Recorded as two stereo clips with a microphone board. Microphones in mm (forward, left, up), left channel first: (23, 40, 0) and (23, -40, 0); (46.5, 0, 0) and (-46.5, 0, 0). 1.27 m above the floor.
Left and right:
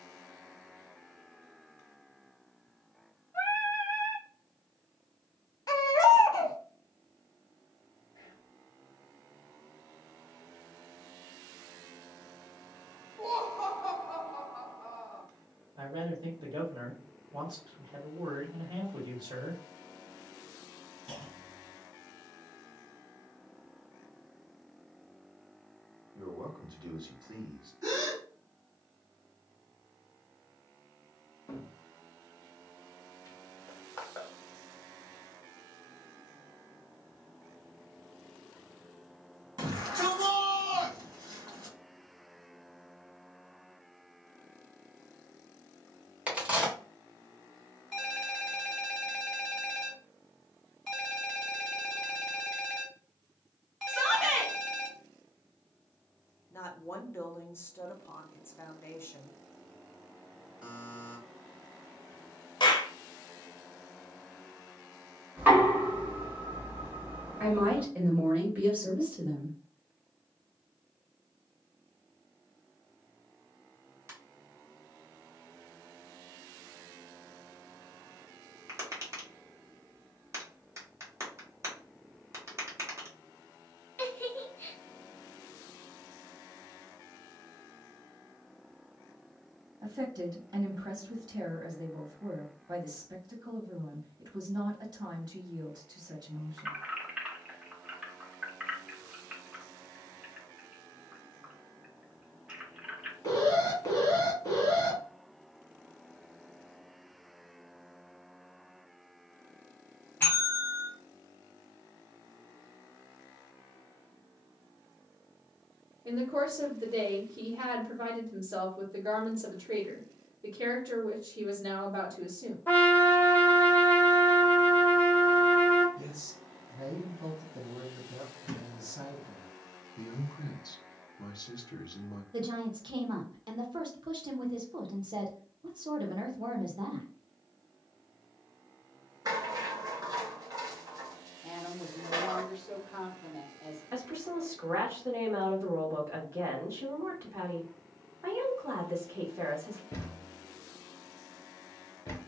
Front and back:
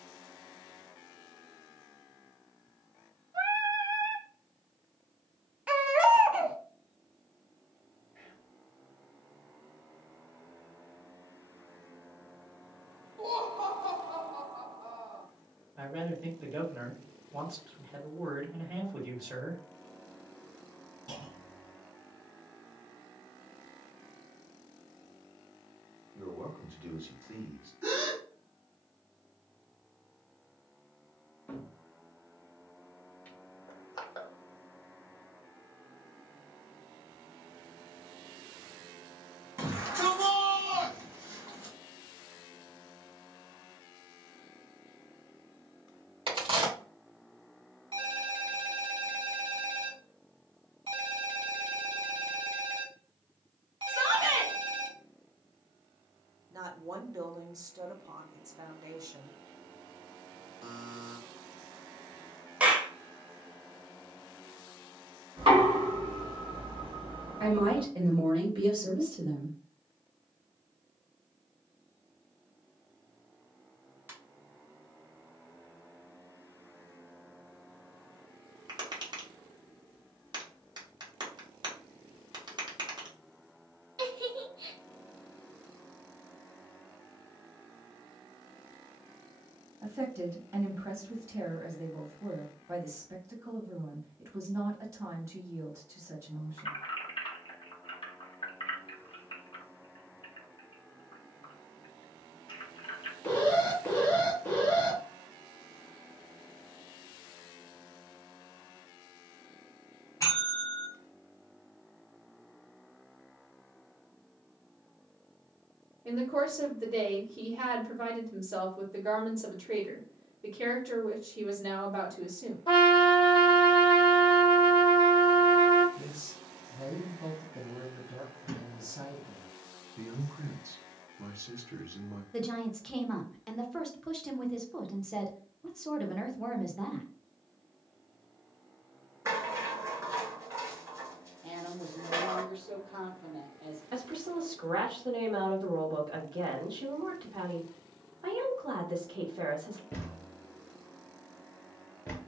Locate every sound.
3.3 s singing: 145° left, 0.7 m
5.7 s a baby crying: 105° left, 0.5 m
8.2 s whispering: 80° left, 0.8 m
13.2 s laughter: 175° right, 1.3 m
15.8 s a man speaking: 115° right, 1.1 m
21.1 s a clunk: 175° left, 1.6 m
26.1 s a man speaking: 115° right, 0.9 m
27.8 s a gasp: 120° right, 1.6 m
31.5 s a cupboard door: 65° left, 0.6 m
33.7 s crushing: 35° left, 0.7 m
39.6 s a shout: 120° right, 1.5 m
46.3 s a crack: 160° right, 1.1 m
47.9 s a ringtone: 175° left, 1.3 m
53.9 s a shout: 170° right, 0.7 m
56.5 s a woman speaking: 145° left, 0.6 m
60.6 s a buzzer: 165° right, 1.4 m
62.6 s a clap: 105° left, 0.7 m
65.4 s knocking: 155° right, 1.1 m
67.4 s a woman speaking: 160° right, 1.2 m
74.1 s a ringtone: 125° right, 1.1 m
78.7 s tapping: 140° right, 1.0 m
84.0 s a giggle: 150° left, 0.6 m
89.8 s a woman speaking: 120° right, 1.4 m
96.6 s keys jangling: 10° right, 0.8 m
103.2 s an alarm: 65° left, 1.4 m
110.2 s a bell: 40° left, 0.8 m
116.0 s a woman speaking: 125° right, 1.1 m
122.7 s a trumpet: 25° left, 0.5 m
126.0 s a man speaking: 125° right, 1.5 m
128.5 s a thud: 165° right, 1.0 m
130.0 s a man speaking: 120° left, 0.5 m
132.3 s a woman speaking: 85° right, 0.7 m
139.2 s a rattle: 125° right, 0.7 m
141.4 s a woman speaking: straight behind, 1.0 m
143.9 s a woman speaking: 145° right, 1.0 m
149.9 s a thud: 60° left, 1.2 m